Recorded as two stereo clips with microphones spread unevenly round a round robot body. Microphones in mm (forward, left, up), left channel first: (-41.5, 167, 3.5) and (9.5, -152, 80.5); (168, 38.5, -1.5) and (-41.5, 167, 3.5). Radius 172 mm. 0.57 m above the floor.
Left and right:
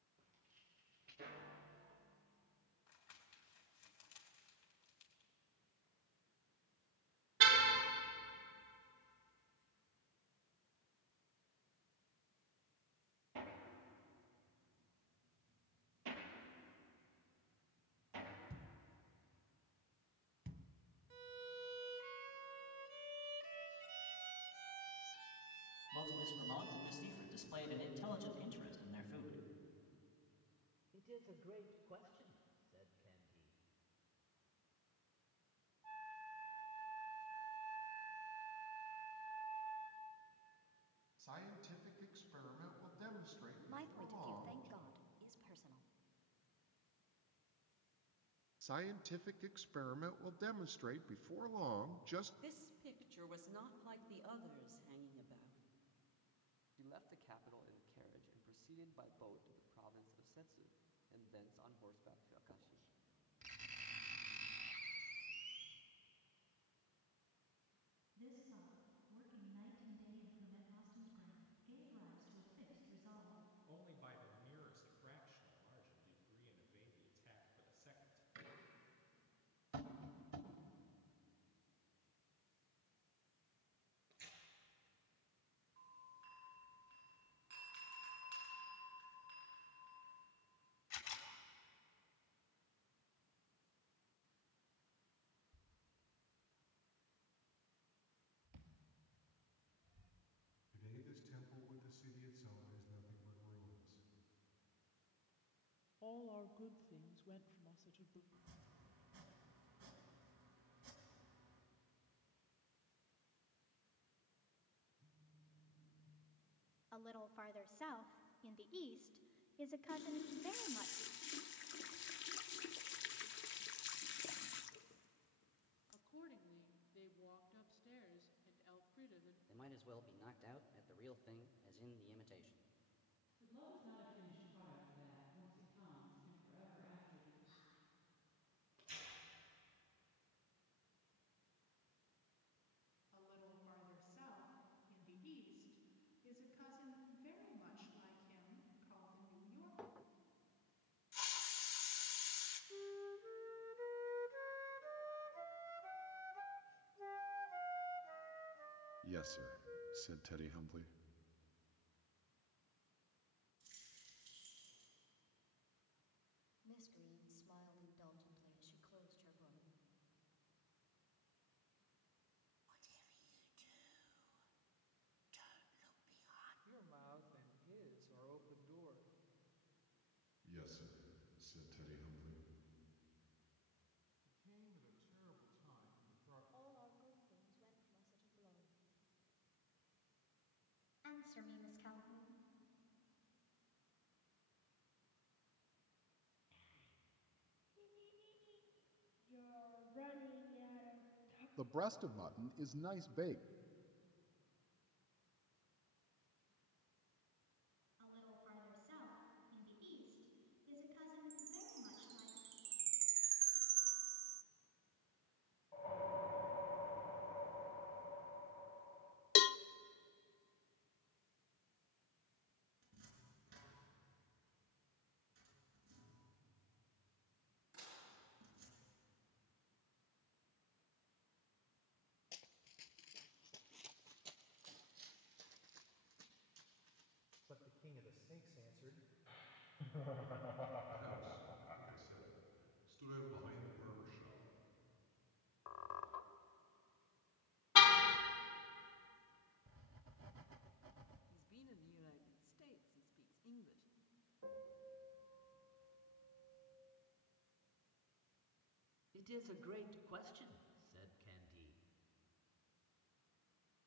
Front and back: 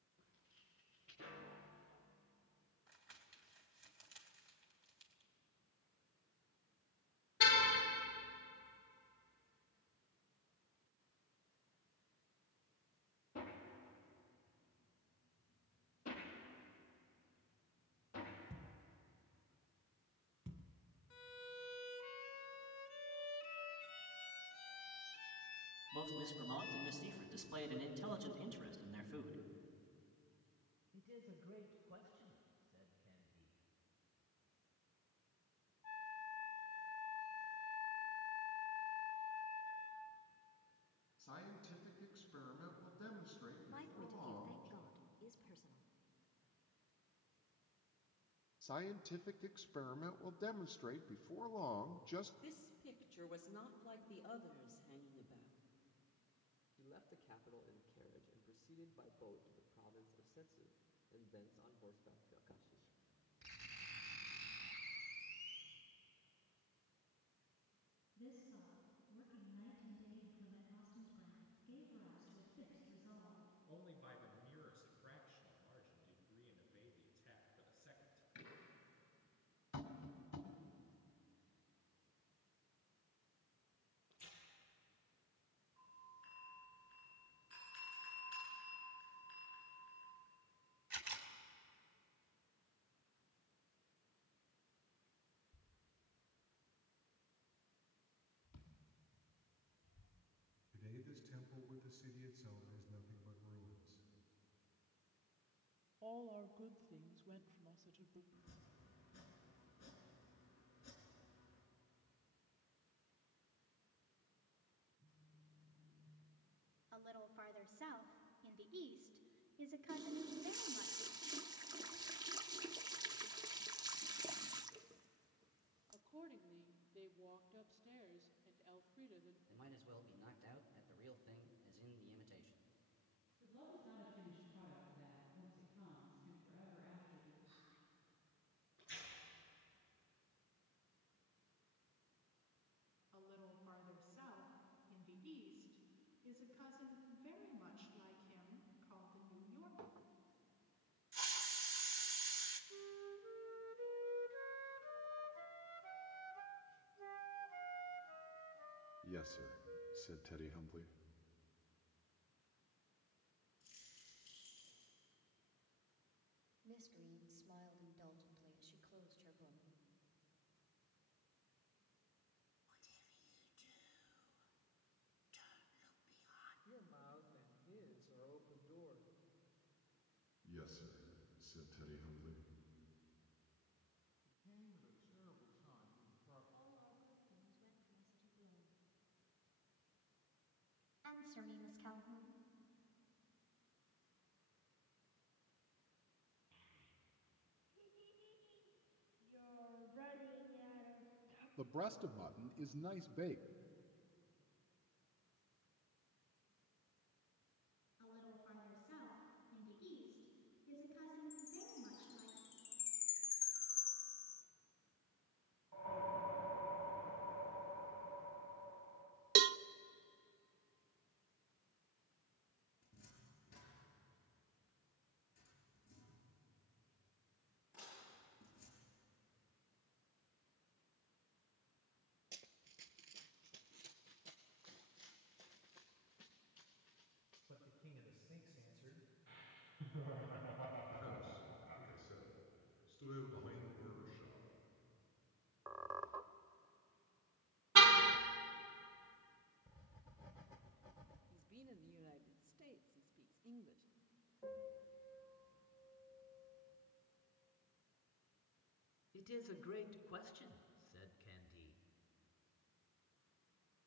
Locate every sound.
0.2 s footsteps: 150° right, 5.5 m; by 2.0 s 130° right, 4 m
2.9 s crumpling: 120° left, 3.5 m
7.4 s a car horn: 80° right, 4.5 m
13.3 s hammering: 100° right, 4 m
18.5 s a thud: 140° right, 1.0 m
21.1 s a violin: 70° right, 1.7 m
25.9 s a man speaking: 125° left, 4.5 m
30.9 s a man speaking: 155° right, 1.8 m
35.8 s a flute: 65° right, 3.5 m
41.2 s a man speaking: 105° right, 4 m
43.7 s a woman speaking: 90° right, 1.1 m
48.6 s a man speaking: 65° right, 0.6 m
52.4 s a woman speaking: 90° right, 1.6 m
56.8 s a man speaking: 95° right, 1.1 m
62.5 s writing: 155° right, 1.4 m
68.2 s a woman speaking: 105° right, 6.5 m
73.7 s a man speaking: 145° right, 5 m
78.3 s a door slam: 80° right, 7.5 m
79.7 s tapping: 60° right, 1.8 m
84.1 s tearing paper: 140° right, 4 m
85.8 s a doorbell: 140° right, 9.5 m
90.9 s a camera shutter: 105° left, 3.5 m
95.5 s a thud: 80° right, 2 m
100.7 s a man speaking: 105° left, 3.5 m
106.0 s a woman speaking: 115° left, 1.3 m
108.3 s chopping: 105° right, 4 m
115.0 s a phone buzzing: 145° right, 5.5 m
116.9 s a woman speaking: 170° left, 1.1 m
119.9 s a running tap: 75° left, 0.6 m
125.9 s a woman speaking: 95° left, 1.7 m
129.5 s a man speaking: straight behind, 1.4 m
133.4 s a woman speaking: 155° right, 9 m
137.4 s whispering: 175° left, 7.5 m
138.8 s tearing paper: 150° right, 8 m
143.1 s a woman speaking: 165° left, 6.5 m
149.8 s a clink: 170° right, 0.6 m
151.1 s a hiss: 120° left, 1.8 m
152.7 s a flute: 170° right, 0.8 m
159.0 s a man speaking: 110° right, 0.6 m
163.6 s keys jangling: 105° right, 7.5 m
166.6 s a woman speaking: 100° left, 2 m
172.7 s whispering: 75° right, 1.4 m
176.7 s a man speaking: 95° right, 1.9 m
180.4 s a man speaking: 130° right, 5 m
184.2 s a man speaking: 115° right, 2.5 m
186.5 s a woman speaking: 165° right, 3.5 m
191.0 s a woman speaking: 150° left, 3.5 m
196.5 s a child speaking: 170° left, 3 m
201.6 s a man speaking: 170° right, 0.7 m
208.0 s a woman speaking: 75° right, 8 m
211.3 s a chime: 70° right, 0.6 m
215.7 s a whoosh: 170° left, 3.5 m
219.3 s a cowbell: 125° left, 0.5 m
222.8 s a cupboard door: 100° right, 5.5 m
227.7 s dishes clattering: 125° right, 8 m
232.3 s running footsteps: 115° left, 0.9 m; by 237.4 s 125° right, 3 m
237.5 s a man speaking: 165° right, 2.5 m
239.3 s laughter: straight behind, 3 m
240.9 s a man speaking: 90° right, 7.5 m
245.7 s a squeak: 70° left, 1.3 m
247.8 s a car horn: 135° left, 2 m
249.7 s writing: 130° right, 1.3 m
251.3 s a woman speaking: 95° left, 1.1 m
254.4 s a piano: 125° right, 5 m
259.1 s a man speaking: 35° right, 1.9 m